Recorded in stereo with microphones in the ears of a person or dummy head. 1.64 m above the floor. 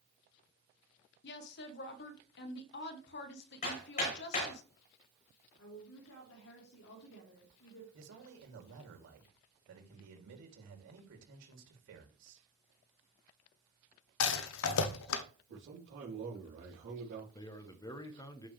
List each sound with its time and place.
1.2 s a woman speaking: 65° left (ahead or behind), 1.5 m
3.6 s hammering: 45° left (ahead or behind), 6 m
5.6 s a woman speaking: 85° left, 4 m
7.9 s a man speaking: 75° right (ahead or behind), 3 m
14.2 s a rattle: 80° left, 0.9 m
15.5 s a man speaking: 65° right (ahead or behind), 3.5 m
17.4 s a man speaking: 15° left (ahead or behind), 1.2 m